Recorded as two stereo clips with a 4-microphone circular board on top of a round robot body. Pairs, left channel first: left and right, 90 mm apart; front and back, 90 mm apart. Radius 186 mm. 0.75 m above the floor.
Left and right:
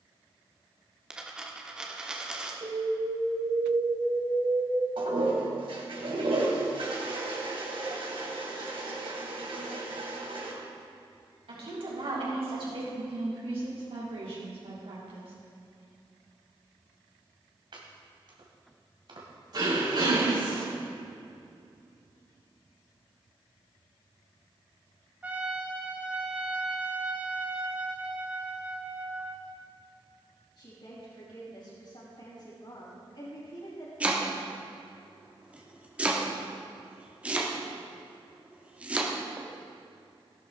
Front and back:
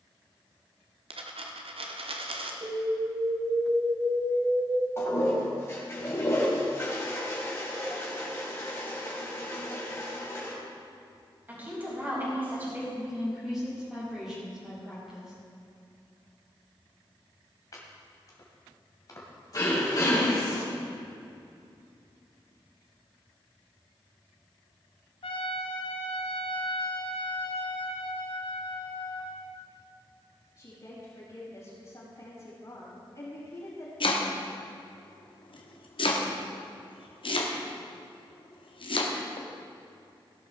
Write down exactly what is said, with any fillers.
I can't allow any such business. You can increase its vibrations by practice. She begged forgiveness for some fancied wrong and repeated that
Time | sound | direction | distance
1.1 | a dropped coin | 175° right | 1.1 m
2.6 | an alarm | 140° right | 5 m
5.0 | a toilet flushing | 65° right | 3 m
11.5 | a woman speaking | 110° right | 5 m
12.9 | a woman speaking | 95° right | 3 m
17.7 | chopping | 55° right | 2 m
19.5 | throat clearing | 50° right | 4.5 m
25.2 | a trumpet | 15° right | 1.3 m
30.6 | a woman speaking | 55° left | 5.5 m
34.0 | chopping | 15° right | 1.7 m